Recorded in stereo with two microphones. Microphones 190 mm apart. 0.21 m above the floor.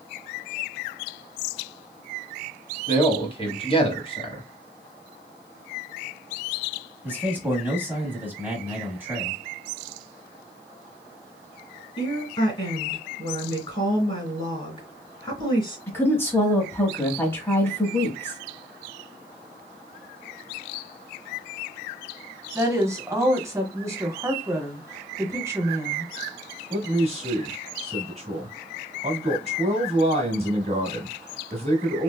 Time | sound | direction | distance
2.9 | a man speaking | 30° left (ahead or behind) | 1.1 m
7.0 | a man speaking | 10° right (ahead or behind) | 1.2 m
12.0 | a woman speaking | 30° left (ahead or behind) | 2.5 m
15.9 | a woman speaking | 10° left (ahead or behind) | 1.2 m
22.6 | a woman speaking | 15° right (ahead or behind) | 1.0 m
26.7 | a man speaking | 35° right (ahead or behind) | 1.4 m